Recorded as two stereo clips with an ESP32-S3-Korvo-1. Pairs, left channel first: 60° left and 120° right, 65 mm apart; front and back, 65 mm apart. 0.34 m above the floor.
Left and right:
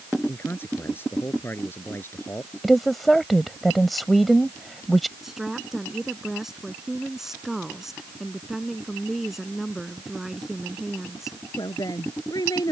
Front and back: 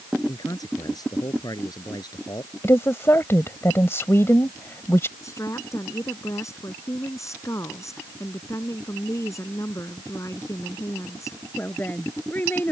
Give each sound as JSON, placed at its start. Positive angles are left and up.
{"t": 0.3, "sound": "a man speaking", "azimuth_deg": 5}
{"t": 2.6, "sound": "a woman speaking", "azimuth_deg": -30}
{"t": 5.2, "sound": "a woman speaking", "azimuth_deg": -35}
{"t": 11.6, "sound": "a woman speaking", "azimuth_deg": 60}